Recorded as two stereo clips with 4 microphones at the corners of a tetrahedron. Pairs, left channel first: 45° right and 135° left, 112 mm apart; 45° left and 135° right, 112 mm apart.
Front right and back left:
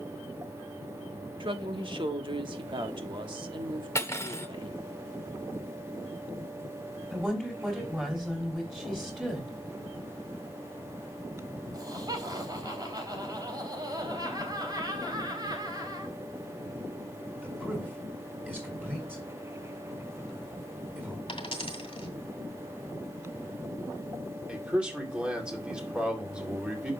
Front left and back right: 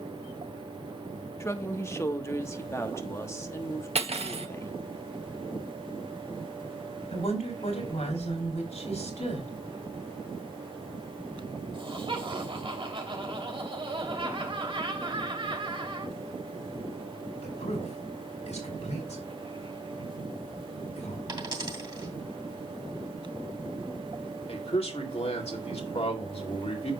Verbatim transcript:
Shrugging his shoulders, he bowed to us and moved quickly away. I wondered what it was on which she stood. The proof is complete. A cursory glance at these problems will reveal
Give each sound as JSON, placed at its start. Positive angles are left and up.
{"t": 1.4, "sound": "a woman speaking", "azimuth_deg": 105, "distance_m": 1.1}
{"t": 4.0, "sound": "cutlery clinking", "azimuth_deg": -110, "distance_m": 1.0}
{"t": 7.1, "sound": "a woman speaking", "azimuth_deg": 45, "distance_m": 3.5}
{"t": 11.7, "sound": "laughter", "azimuth_deg": -175, "distance_m": 3.0}
{"t": 17.4, "sound": "a man speaking", "azimuth_deg": 60, "distance_m": 4.5}
{"t": 21.3, "sound": "a dropped coin", "azimuth_deg": -85, "distance_m": 2.5}
{"t": 24.5, "sound": "a man speaking", "azimuth_deg": 55, "distance_m": 2.0}